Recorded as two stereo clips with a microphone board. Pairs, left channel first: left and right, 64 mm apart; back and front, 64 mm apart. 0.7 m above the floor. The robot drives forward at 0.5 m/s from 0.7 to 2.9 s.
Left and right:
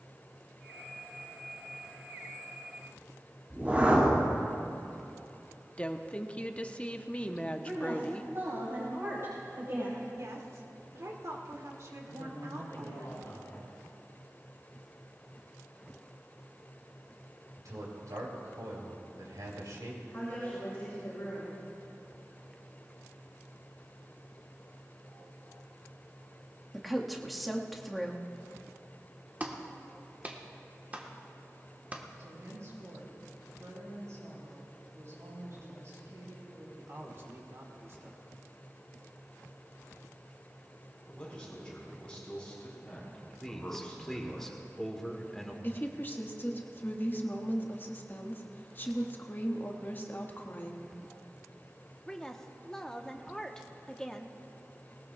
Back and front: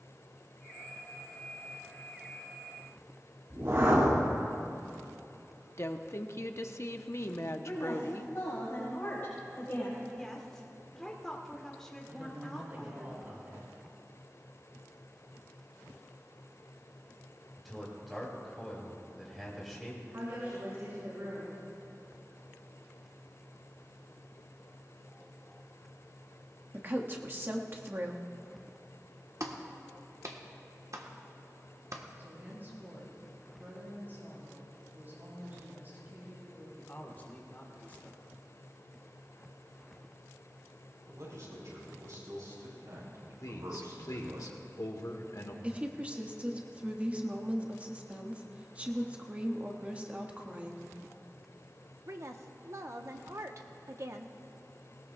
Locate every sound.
3.5 s a whoosh: 30° right, 1.9 m
5.8 s a woman speaking: 155° left, 0.7 m
7.6 s a woman speaking: 125° right, 4.5 m
10.2 s a woman speaking: 100° right, 2.5 m
12.1 s a man speaking: 40° left, 4 m
17.6 s a man speaking: 90° right, 4 m
20.1 s a woman speaking: 35° left, 5.5 m
26.7 s a woman speaking: straight ahead, 1.2 m
29.4 s a clap: 25° right, 1.2 m
32.2 s a woman speaking: 55° right, 6 m
36.8 s a man speaking: 125° right, 2.5 m
41.1 s a man speaking: 20° left, 6 m
43.4 s a man speaking: 175° left, 1.5 m
45.6 s a woman speaking: 55° left, 1.2 m
52.1 s a woman speaking: 15° left, 0.9 m